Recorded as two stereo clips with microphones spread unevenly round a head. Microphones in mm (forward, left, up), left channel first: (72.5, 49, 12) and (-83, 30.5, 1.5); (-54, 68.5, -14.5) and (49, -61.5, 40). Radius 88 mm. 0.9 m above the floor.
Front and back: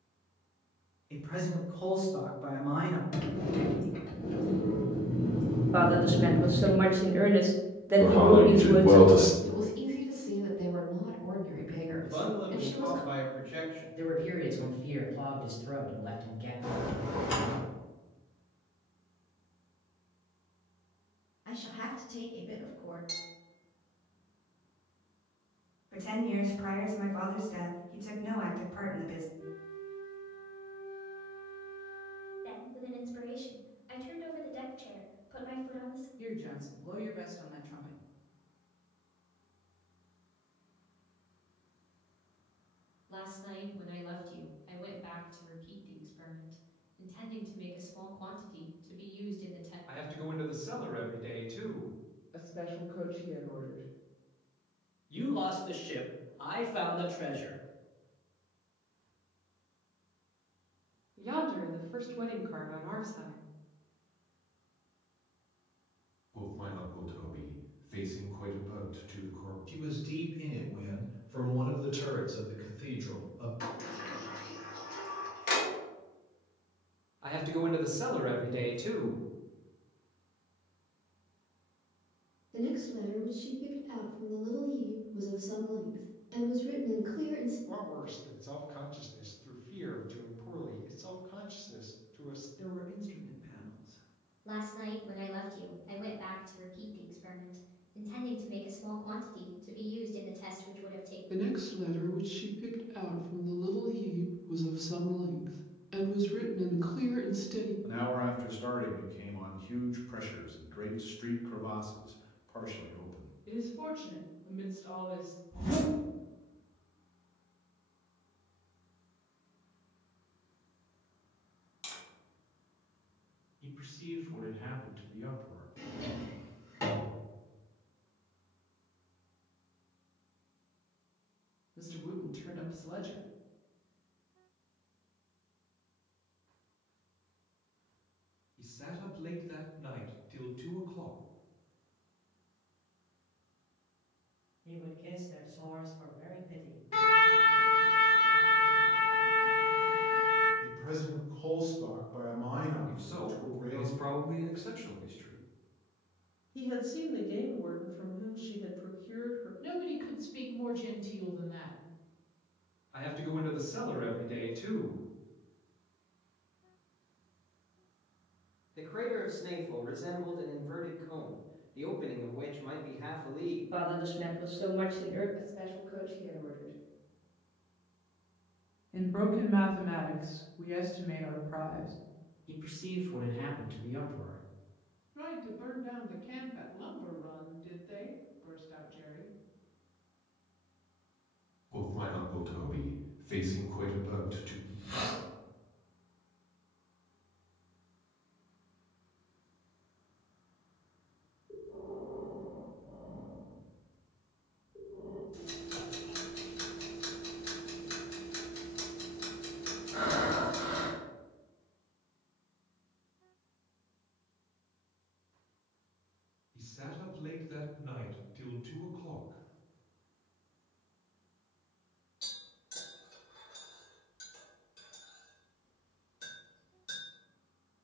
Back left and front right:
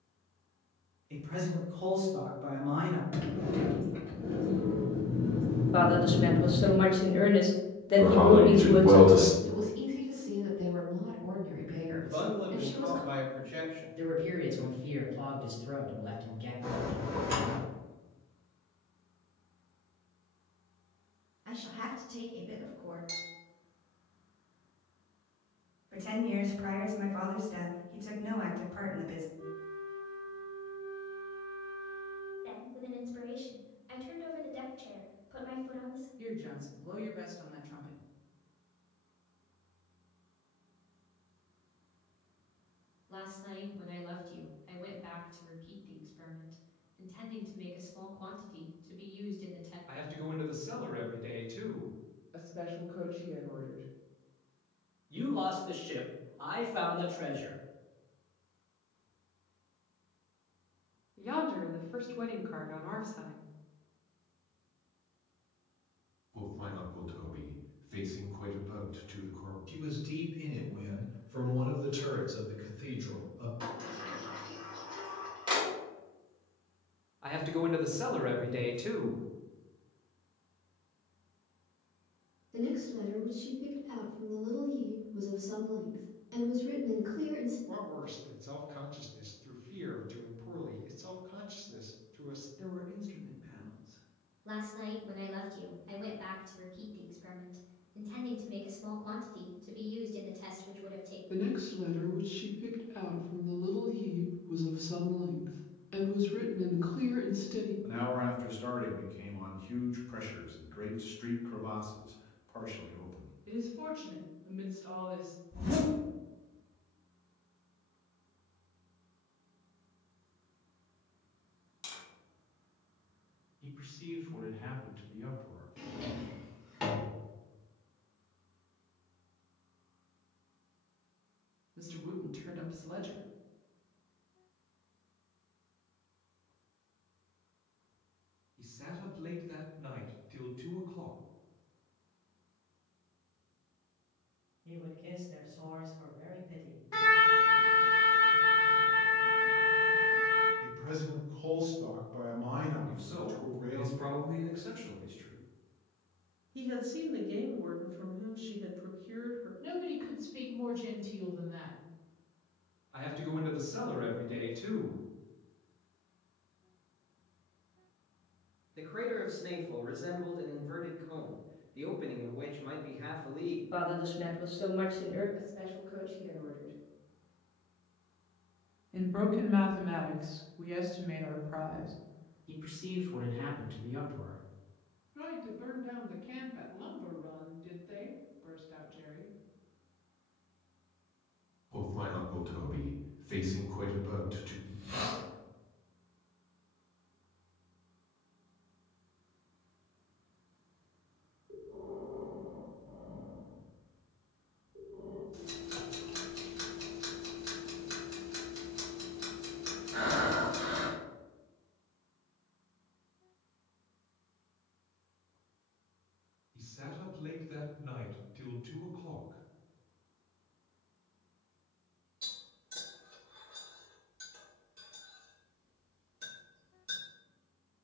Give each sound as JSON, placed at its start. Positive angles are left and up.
{"t": 1.1, "sound": "a man speaking", "azimuth_deg": -80, "distance_m": 0.7}
{"t": 3.1, "sound": "a sliding door", "azimuth_deg": 35, "distance_m": 0.6}
{"t": 5.7, "sound": "a woman speaking", "azimuth_deg": 120, "distance_m": 0.5}
{"t": 8.0, "sound": "a man speaking", "azimuth_deg": -55, "distance_m": 0.7}
{"t": 9.4, "sound": "a woman speaking", "azimuth_deg": 0, "distance_m": 1.3}
{"t": 12.0, "sound": "a man speaking", "azimuth_deg": -95, "distance_m": 0.8}
{"t": 13.9, "sound": "a man speaking", "azimuth_deg": -20, "distance_m": 1.3}
{"t": 16.6, "sound": "a bell", "azimuth_deg": -15, "distance_m": 0.9}
{"t": 21.4, "sound": "a woman speaking", "azimuth_deg": -20, "distance_m": 0.5}
{"t": 23.1, "sound": "a bell", "azimuth_deg": -85, "distance_m": 0.8}
{"t": 25.9, "sound": "a woman speaking", "azimuth_deg": -15, "distance_m": 1.5}
{"t": 29.4, "sound": "a flute", "azimuth_deg": -80, "distance_m": 1.0}
{"t": 32.4, "sound": "a woman speaking", "azimuth_deg": -20, "distance_m": 1.6}
{"t": 36.2, "sound": "a woman speaking", "azimuth_deg": -50, "distance_m": 1.0}
{"t": 43.1, "sound": "a woman speaking", "azimuth_deg": 60, "distance_m": 1.2}
{"t": 49.9, "sound": "a man speaking", "azimuth_deg": -95, "distance_m": 0.7}
{"t": 52.3, "sound": "a woman speaking", "azimuth_deg": -20, "distance_m": 1.1}
{"t": 55.1, "sound": "a man speaking", "azimuth_deg": 35, "distance_m": 0.8}
{"t": 61.2, "sound": "a woman speaking", "azimuth_deg": 160, "distance_m": 0.5}
{"t": 66.3, "sound": "a man speaking", "azimuth_deg": -30, "distance_m": 1.3}
{"t": 69.7, "sound": "a man speaking", "azimuth_deg": -85, "distance_m": 1.5}
{"t": 73.6, "sound": "a sliding door", "azimuth_deg": -5, "distance_m": 0.5}
{"t": 77.2, "sound": "a man speaking", "azimuth_deg": -165, "distance_m": 0.5}
{"t": 82.5, "sound": "a woman speaking", "azimuth_deg": -135, "distance_m": 1.0}
{"t": 87.7, "sound": "a man speaking", "azimuth_deg": -75, "distance_m": 0.6}
{"t": 92.6, "sound": "a woman speaking", "azimuth_deg": 50, "distance_m": 0.5}
{"t": 94.5, "sound": "a woman speaking", "azimuth_deg": -70, "distance_m": 0.8}
{"t": 101.3, "sound": "a woman speaking", "azimuth_deg": 105, "distance_m": 0.5}
{"t": 107.8, "sound": "a man speaking", "azimuth_deg": 75, "distance_m": 0.7}
{"t": 113.5, "sound": "a woman speaking", "azimuth_deg": -55, "distance_m": 1.1}
{"t": 115.5, "sound": "a zipper", "azimuth_deg": -25, "distance_m": 1.6}
{"t": 121.8, "sound": "tapping", "azimuth_deg": 60, "distance_m": 0.6}
{"t": 123.6, "sound": "a man speaking", "azimuth_deg": 55, "distance_m": 1.1}
{"t": 125.8, "sound": "a drawer", "azimuth_deg": -20, "distance_m": 0.6}
{"t": 131.8, "sound": "a woman speaking", "azimuth_deg": -60, "distance_m": 0.5}
{"t": 138.6, "sound": "a man speaking", "azimuth_deg": -15, "distance_m": 1.3}
{"t": 144.7, "sound": "a man speaking", "azimuth_deg": -95, "distance_m": 1.0}
{"t": 146.9, "sound": "a trumpet", "azimuth_deg": 50, "distance_m": 0.6}
{"t": 150.6, "sound": "a man speaking", "azimuth_deg": -105, "distance_m": 0.7}
{"t": 152.8, "sound": "a man speaking", "azimuth_deg": -45, "distance_m": 1.4}
{"t": 156.6, "sound": "a woman speaking", "azimuth_deg": -55, "distance_m": 0.5}
{"t": 159.6, "sound": "a woman speaking", "azimuth_deg": 30, "distance_m": 1.1}
{"t": 162.9, "sound": "a man speaking", "azimuth_deg": -30, "distance_m": 1.2}
{"t": 168.8, "sound": "a man speaking", "azimuth_deg": -75, "distance_m": 1.6}
{"t": 173.7, "sound": "a woman speaking", "azimuth_deg": 155, "distance_m": 0.9}
{"t": 175.3, "sound": "a woman speaking", "azimuth_deg": -70, "distance_m": 1.4}
{"t": 178.9, "sound": "a woman speaking", "azimuth_deg": 75, "distance_m": 0.6}
{"t": 182.5, "sound": "a man speaking", "azimuth_deg": 0, "distance_m": 1.6}
{"t": 185.2, "sound": "a woman speaking", "azimuth_deg": 65, "distance_m": 1.2}
{"t": 191.7, "sound": "a man speaking", "azimuth_deg": 55, "distance_m": 1.3}
{"t": 194.7, "sound": "a hiss", "azimuth_deg": -10, "distance_m": 1.4}
{"t": 201.5, "sound": "breathing", "azimuth_deg": -65, "distance_m": 1.2}
{"t": 205.3, "sound": "ticking", "azimuth_deg": -20, "distance_m": 0.8}
{"t": 209.9, "sound": "breathing", "azimuth_deg": -75, "distance_m": 0.6}
{"t": 216.5, "sound": "a man speaking", "azimuth_deg": -10, "distance_m": 1.6}
{"t": 222.2, "sound": "tapping", "azimuth_deg": -15, "distance_m": 1.2}